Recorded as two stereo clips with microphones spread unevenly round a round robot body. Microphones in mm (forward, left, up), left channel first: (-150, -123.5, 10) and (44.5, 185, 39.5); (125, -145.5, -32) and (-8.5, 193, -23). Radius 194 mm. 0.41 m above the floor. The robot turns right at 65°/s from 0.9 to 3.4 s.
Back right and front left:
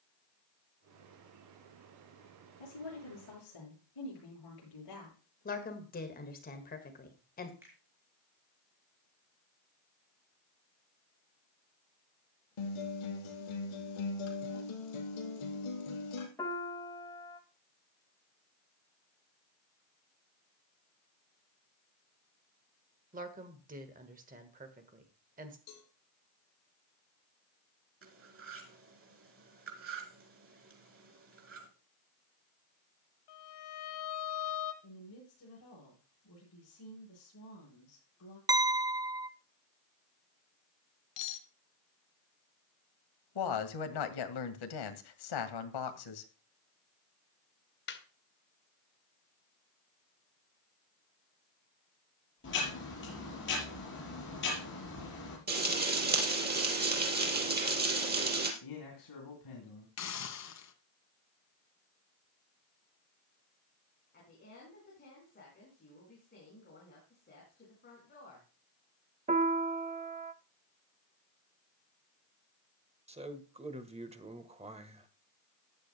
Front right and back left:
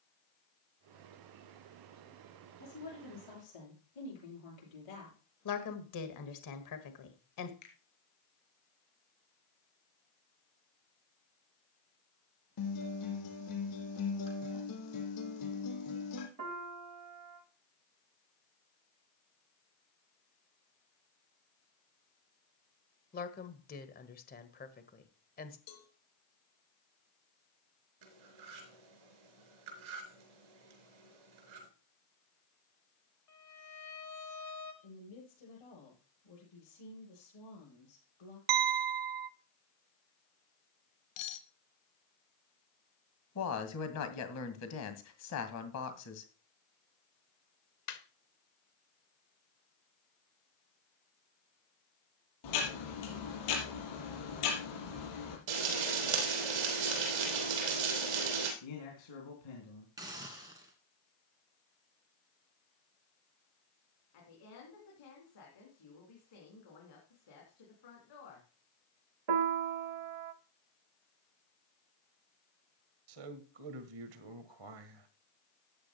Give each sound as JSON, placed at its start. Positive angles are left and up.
{"t": 2.6, "sound": "a woman speaking", "azimuth_deg": -135, "distance_m": 8.0}
{"t": 5.5, "sound": "a woman speaking", "azimuth_deg": -65, "distance_m": 1.7}
{"t": 7.6, "sound": "a finger snap", "azimuth_deg": -30, "distance_m": 4.5}
{"t": 12.6, "sound": "a guitar", "azimuth_deg": -110, "distance_m": 2.5}
{"t": 16.4, "sound": "a piano", "azimuth_deg": 160, "distance_m": 2.0}
{"t": 23.1, "sound": "a woman speaking", "azimuth_deg": -10, "distance_m": 1.5}
{"t": 25.7, "sound": "a cowbell", "azimuth_deg": -75, "distance_m": 3.0}
{"t": 28.0, "sound": "cutlery clinking", "azimuth_deg": 110, "distance_m": 4.0}
{"t": 33.3, "sound": "a violin", "azimuth_deg": -120, "distance_m": 1.7}
{"t": 34.8, "sound": "a woman speaking", "azimuth_deg": -65, "distance_m": 8.5}
{"t": 38.5, "sound": "a clink", "azimuth_deg": 140, "distance_m": 0.8}
{"t": 41.2, "sound": "cutlery clinking", "azimuth_deg": -85, "distance_m": 1.4}
{"t": 43.4, "sound": "a woman speaking", "azimuth_deg": -120, "distance_m": 2.0}
{"t": 47.9, "sound": "laughter", "azimuth_deg": -85, "distance_m": 1.6}
{"t": 52.4, "sound": "ticking", "azimuth_deg": -60, "distance_m": 5.5}
{"t": 55.5, "sound": "frying", "azimuth_deg": 125, "distance_m": 3.5}
{"t": 58.6, "sound": "a man speaking", "azimuth_deg": -85, "distance_m": 3.0}
{"t": 60.0, "sound": "a hiss", "azimuth_deg": -170, "distance_m": 1.8}
{"t": 64.1, "sound": "a woman speaking", "azimuth_deg": -55, "distance_m": 4.5}
{"t": 69.3, "sound": "a piano", "azimuth_deg": 130, "distance_m": 0.8}
{"t": 73.1, "sound": "a man speaking", "azimuth_deg": 130, "distance_m": 1.6}